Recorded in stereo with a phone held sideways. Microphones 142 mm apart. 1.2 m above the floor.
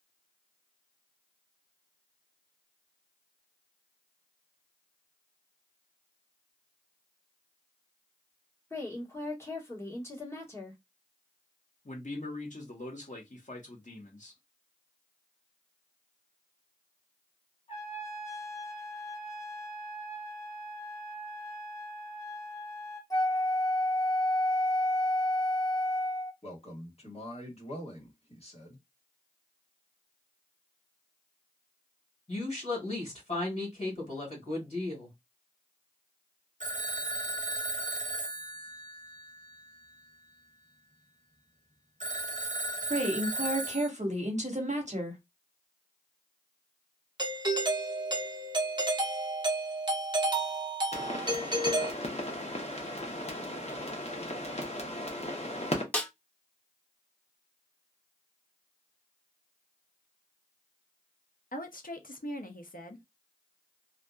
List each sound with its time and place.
8.7 s a woman speaking: 20° left (ahead or behind), 1.3 m
11.8 s a man speaking: 65° left (ahead or behind), 0.8 m
17.7 s a trumpet: 50° left (ahead or behind), 1.7 m
23.1 s a flute: 25° left (ahead or behind), 0.6 m
26.4 s a man speaking: 45° left (ahead or behind), 1.5 m
32.3 s a woman speaking: 55° left (ahead or behind), 1.7 m
36.6 s a phone ringing: 60° right (ahead or behind), 0.6 m
42.9 s a woman speaking: 55° right (ahead or behind), 0.9 m
47.2 s a doorbell: 30° right (ahead or behind), 0.6 m
50.9 s a pop: 50° left (ahead or behind), 0.8 m
55.9 s a snare drum: 10° left (ahead or behind), 0.7 m
61.5 s a woman speaking: 85° left, 0.6 m